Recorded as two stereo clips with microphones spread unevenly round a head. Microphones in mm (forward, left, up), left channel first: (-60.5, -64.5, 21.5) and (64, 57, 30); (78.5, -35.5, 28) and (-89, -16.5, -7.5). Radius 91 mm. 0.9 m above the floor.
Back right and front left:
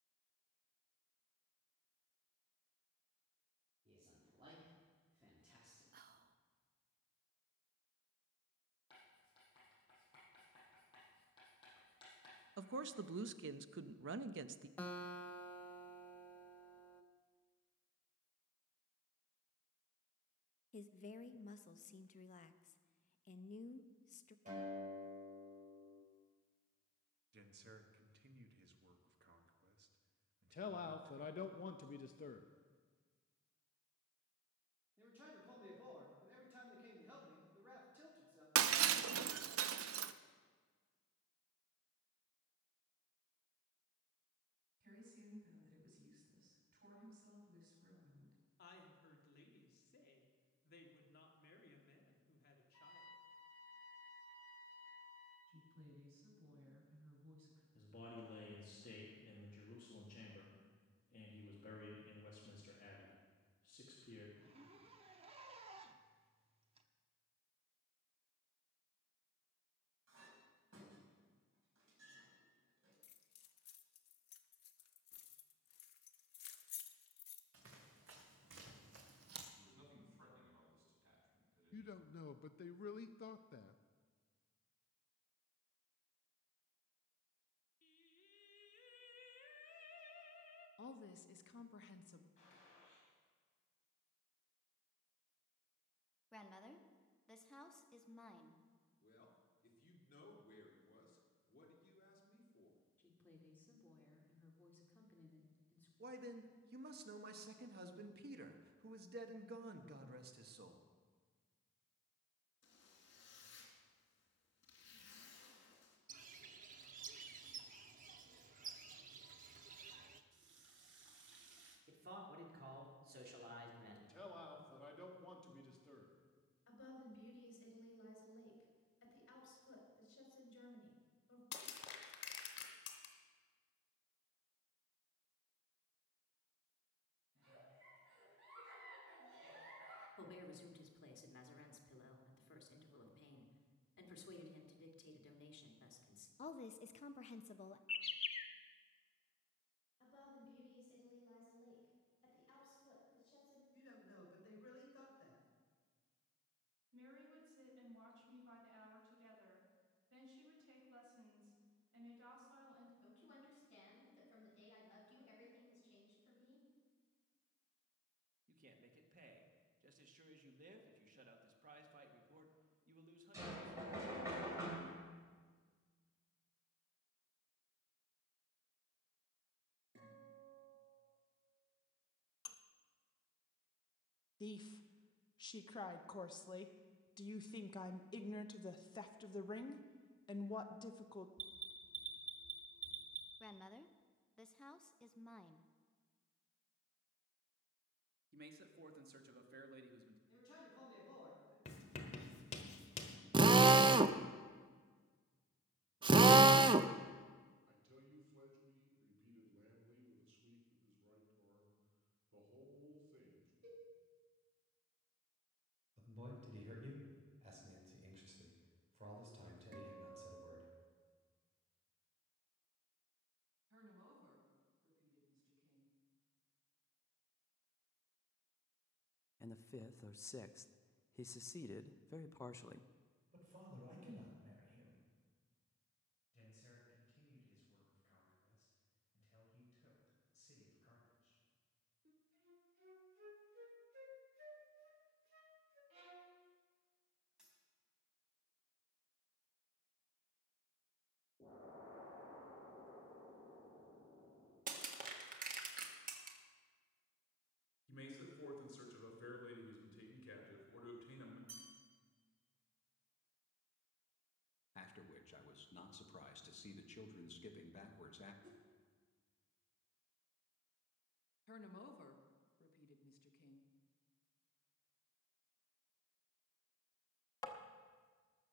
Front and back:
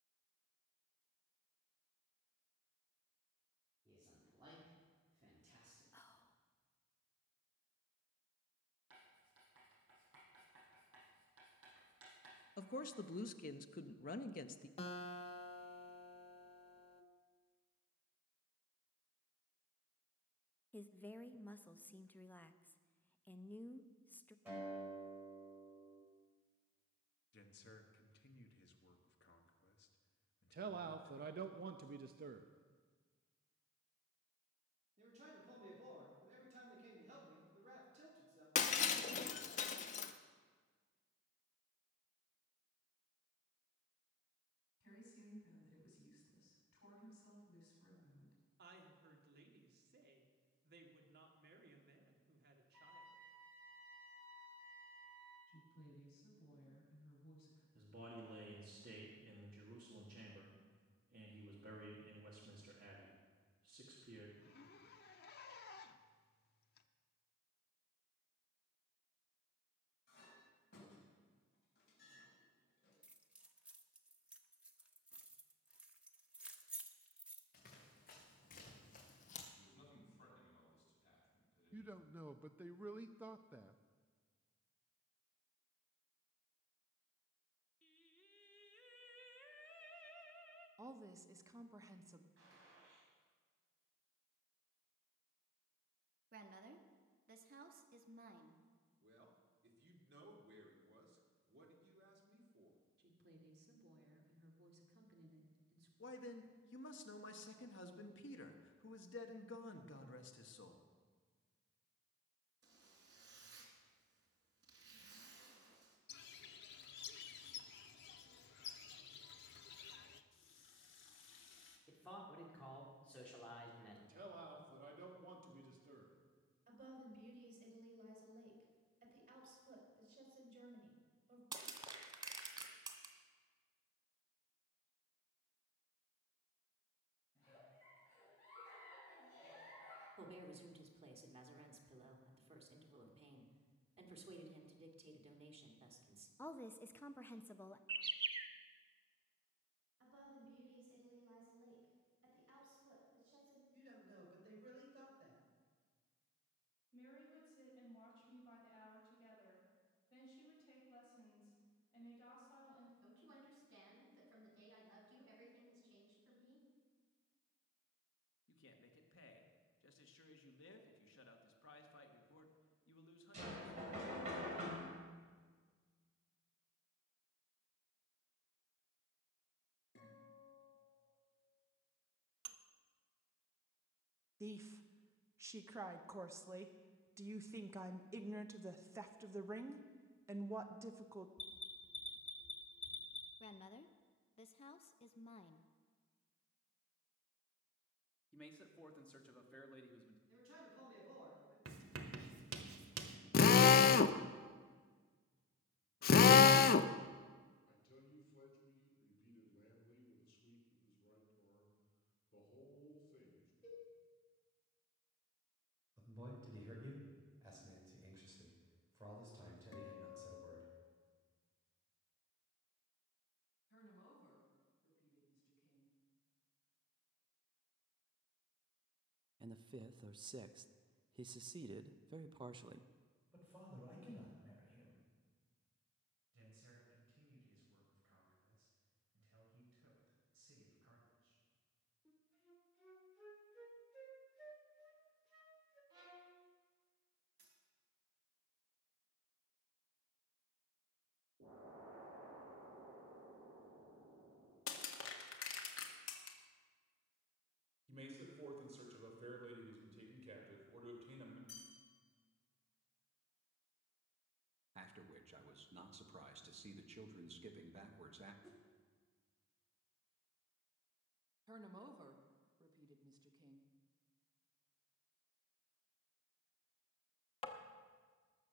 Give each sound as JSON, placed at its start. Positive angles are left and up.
{"t": 3.9, "sound": "a man speaking", "azimuth_deg": 95, "distance_m": 3.0}
{"t": 5.9, "sound": "whispering", "azimuth_deg": 75, "distance_m": 0.7}
{"t": 8.9, "sound": "writing", "azimuth_deg": 160, "distance_m": 6.0}
{"t": 12.6, "sound": "a woman speaking", "azimuth_deg": 45, "distance_m": 0.6}
{"t": 14.8, "sound": "a guitar", "azimuth_deg": -60, "distance_m": 1.0}
{"t": 20.7, "sound": "a woman speaking", "azimuth_deg": -90, "distance_m": 0.7}
{"t": 24.4, "sound": "a guitar", "azimuth_deg": 95, "distance_m": 5.0}
{"t": 27.3, "sound": "a man speaking", "azimuth_deg": 30, "distance_m": 1.4}
{"t": 30.5, "sound": "a man speaking", "azimuth_deg": -175, "distance_m": 0.6}
{"t": 35.0, "sound": "a man speaking", "azimuth_deg": 125, "distance_m": 2.5}
{"t": 38.5, "sound": "breaking glass", "azimuth_deg": 45, "distance_m": 0.6}
{"t": 44.8, "sound": "a woman speaking", "azimuth_deg": 10, "distance_m": 6.5}
{"t": 48.6, "sound": "a woman speaking", "azimuth_deg": -170, "distance_m": 1.8}
{"t": 52.7, "sound": "a trumpet", "azimuth_deg": 160, "distance_m": 4.5}
{"t": 55.5, "sound": "a woman speaking", "azimuth_deg": 50, "distance_m": 6.5}
{"t": 57.8, "sound": "a man speaking", "azimuth_deg": -175, "distance_m": 2.0}
{"t": 64.4, "sound": "a zipper", "azimuth_deg": -10, "distance_m": 0.7}
{"t": 70.1, "sound": "a clink", "azimuth_deg": 35, "distance_m": 5.0}
{"t": 73.0, "sound": "keys jangling", "azimuth_deg": -105, "distance_m": 1.0}
{"t": 77.5, "sound": "running footsteps", "azimuth_deg": 35, "distance_m": 4.5}
{"t": 79.6, "sound": "a man speaking", "azimuth_deg": 50, "distance_m": 8.0}
{"t": 81.7, "sound": "a man speaking", "azimuth_deg": -115, "distance_m": 0.5}
{"t": 87.8, "sound": "singing", "azimuth_deg": -95, "distance_m": 1.3}
{"t": 90.8, "sound": "a woman speaking", "azimuth_deg": -120, "distance_m": 1.0}
{"t": 92.4, "sound": "a gunshot", "azimuth_deg": 170, "distance_m": 5.0}
{"t": 96.3, "sound": "a woman speaking", "azimuth_deg": 140, "distance_m": 1.3}
{"t": 99.0, "sound": "a man speaking", "azimuth_deg": -175, "distance_m": 2.5}
{"t": 103.0, "sound": "a woman speaking", "azimuth_deg": 145, "distance_m": 2.0}
{"t": 106.0, "sound": "a man speaking", "azimuth_deg": 20, "distance_m": 1.2}
{"t": 112.6, "sound": "a zipper", "azimuth_deg": -160, "distance_m": 3.0}
{"t": 116.1, "sound": "a bird", "azimuth_deg": 0, "distance_m": 0.7}
{"t": 120.3, "sound": "a running tap", "azimuth_deg": 20, "distance_m": 2.0}
{"t": 121.9, "sound": "a man speaking", "azimuth_deg": 80, "distance_m": 3.0}
{"t": 124.1, "sound": "a man speaking", "azimuth_deg": 140, "distance_m": 2.0}
{"t": 126.7, "sound": "a woman speaking", "azimuth_deg": -150, "distance_m": 4.5}
{"t": 131.5, "sound": "crushing", "azimuth_deg": -120, "distance_m": 2.0}
{"t": 137.3, "sound": "a giggle", "azimuth_deg": 65, "distance_m": 5.5}
{"t": 140.2, "sound": "a woman speaking", "azimuth_deg": -135, "distance_m": 2.0}
{"t": 146.4, "sound": "a woman speaking", "azimuth_deg": -90, "distance_m": 0.6}
{"t": 147.9, "sound": "a bird", "azimuth_deg": -125, "distance_m": 0.6}
{"t": 150.0, "sound": "a woman speaking", "azimuth_deg": 165, "distance_m": 4.5}
{"t": 153.7, "sound": "a man speaking", "azimuth_deg": -155, "distance_m": 5.0}
{"t": 156.9, "sound": "a woman speaking", "azimuth_deg": 60, "distance_m": 6.0}
{"t": 163.0, "sound": "a woman speaking", "azimuth_deg": 170, "distance_m": 6.0}
{"t": 168.5, "sound": "a man speaking", "azimuth_deg": 5, "distance_m": 1.5}
{"t": 173.3, "sound": "knocking", "azimuth_deg": 115, "distance_m": 3.0}
{"t": 179.9, "sound": "a guitar", "azimuth_deg": 20, "distance_m": 6.0}
{"t": 182.4, "sound": "dishes clattering", "azimuth_deg": 155, "distance_m": 0.7}
{"t": 184.4, "sound": "a woman speaking", "azimuth_deg": -165, "distance_m": 0.9}
{"t": 191.4, "sound": "an alarm", "azimuth_deg": -5, "distance_m": 2.0}
{"t": 193.4, "sound": "a woman speaking", "azimuth_deg": -55, "distance_m": 0.5}
{"t": 198.3, "sound": "a man speaking", "azimuth_deg": 80, "distance_m": 1.3}
{"t": 200.3, "sound": "a man speaking", "azimuth_deg": 155, "distance_m": 6.5}
{"t": 201.7, "sound": "writing", "azimuth_deg": 170, "distance_m": 1.3}
{"t": 203.3, "sound": "a drill", "azimuth_deg": -5, "distance_m": 0.5}
{"t": 207.7, "sound": "a man speaking", "azimuth_deg": 40, "distance_m": 3.5}
{"t": 213.6, "sound": "a cowbell", "azimuth_deg": 70, "distance_m": 5.5}
{"t": 216.0, "sound": "a man speaking", "azimuth_deg": 100, "distance_m": 3.5}
{"t": 219.7, "sound": "a guitar", "azimuth_deg": 0, "distance_m": 1.4}
{"t": 223.7, "sound": "a woman speaking", "azimuth_deg": 30, "distance_m": 5.0}
{"t": 229.4, "sound": "a man speaking", "azimuth_deg": 160, "distance_m": 0.6}
{"t": 233.3, "sound": "a man speaking", "azimuth_deg": 90, "distance_m": 5.0}
{"t": 236.3, "sound": "a man speaking", "azimuth_deg": 170, "distance_m": 3.5}
{"t": 242.1, "sound": "a flute", "azimuth_deg": 85, "distance_m": 2.0}
{"t": 245.9, "sound": "a violin", "azimuth_deg": 100, "distance_m": 2.5}
{"t": 247.4, "sound": "a dropped coin", "azimuth_deg": 130, "distance_m": 3.5}
{"t": 251.4, "sound": "an explosion", "azimuth_deg": 155, "distance_m": 3.5}
{"t": 254.7, "sound": "crushing", "azimuth_deg": 5, "distance_m": 1.5}
{"t": 257.9, "sound": "a man speaking", "azimuth_deg": -135, "distance_m": 2.5}
{"t": 261.5, "sound": "a bell", "azimuth_deg": 45, "distance_m": 6.5}
{"t": 264.8, "sound": "a man speaking", "azimuth_deg": -170, "distance_m": 1.4}
{"t": 268.4, "sound": "a whoosh", "azimuth_deg": 90, "distance_m": 1.9}
{"t": 271.5, "sound": "a woman speaking", "azimuth_deg": -135, "distance_m": 1.3}
{"t": 277.4, "sound": "tapping", "azimuth_deg": -65, "distance_m": 1.2}